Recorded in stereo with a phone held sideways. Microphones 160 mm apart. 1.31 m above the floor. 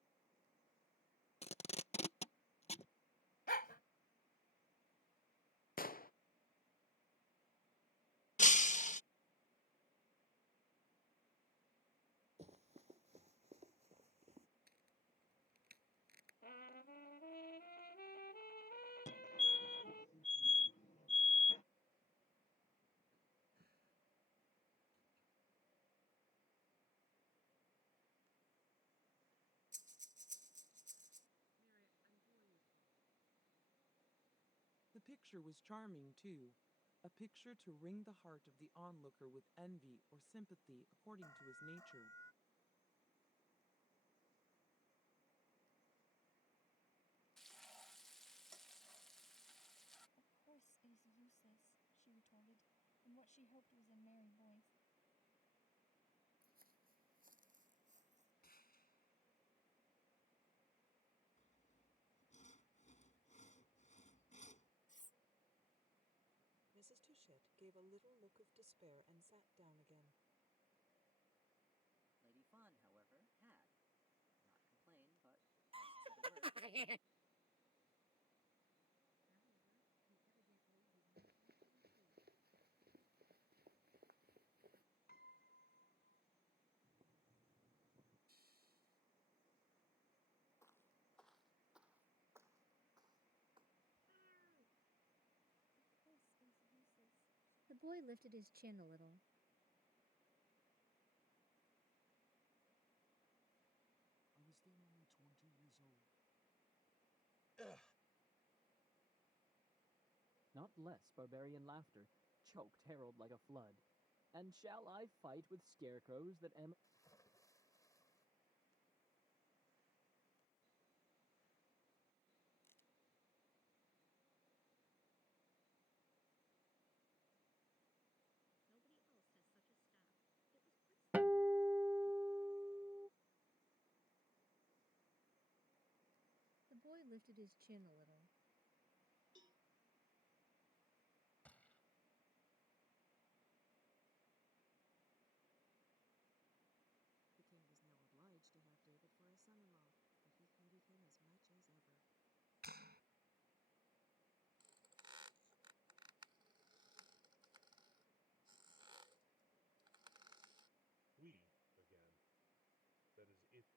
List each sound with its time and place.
1.4 s tape being pulled: 40° left (ahead or behind)
3.5 s a dog barking: 70° left (ahead or behind)
5.8 s an explosion: 65° left (ahead or behind)
8.4 s breaking glass: 50° left (ahead or behind)
12.4 s running footsteps: 45° right (ahead or behind); by 14.5 s 40° right (ahead or behind)
14.7 s a crack: 75° right (ahead or behind)
16.4 s a trumpet: 70° left (ahead or behind)
19.1 s a fire alarm: 50° left (ahead or behind)
23.1 s a cupboard door: 80° right
29.7 s breathing: 50° right (ahead or behind)
31.6 s a woman speaking: 80° right
34.9 s a woman speaking: centre (ahead or behind)
41.2 s an alarm: 20° left (ahead or behind)
47.4 s frying: 5° left (ahead or behind)
50.2 s a woman speaking: 50° left (ahead or behind)
56.4 s footsteps: 70° right (ahead or behind); by 58.3 s 45° right (ahead or behind)
58.4 s a gunshot: 70° left (ahead or behind)
61.4 s sawing: 45° left (ahead or behind)
64.9 s cutlery clinking: 50° left (ahead or behind)
66.7 s a woman speaking: 45° right (ahead or behind)
72.2 s a man speaking: 10° right (ahead or behind)
75.7 s laughter: 35° right (ahead or behind)
79.3 s a woman speaking: 85° right
81.2 s running footsteps: 80° right; by 84.8 s 75° right (ahead or behind)
85.1 s a piano: 70° left (ahead or behind)
86.8 s boiling: 40° right (ahead or behind)
88.3 s a hiss: 75° right (ahead or behind)
90.6 s footsteps: 15° left (ahead or behind); by 93.7 s 30° right (ahead or behind)
94.0 s a cat meowing: 70° right (ahead or behind)
95.8 s a woman speaking: 15° left (ahead or behind)
97.7 s a woman speaking: 70° right (ahead or behind)
104.3 s a man speaking: centre (ahead or behind)
107.6 s a gasp: 5° left (ahead or behind)
110.5 s a man speaking: 25° right (ahead or behind)
116.8 s a splash: 20° left (ahead or behind)
122.6 s a crack: 15° left (ahead or behind)
128.7 s a woman speaking: 5° left (ahead or behind)
131.1 s a guitar: 10° right (ahead or behind)
136.7 s a woman speaking: 70° right (ahead or behind)
139.3 s a cowbell: 30° right (ahead or behind)
141.4 s a gunshot: 10° left (ahead or behind)
147.4 s a woman speaking: 20° right (ahead or behind)
152.6 s a clap: 80° right
154.6 s a squeak: 30° right (ahead or behind)
161.2 s a man speaking: 80° right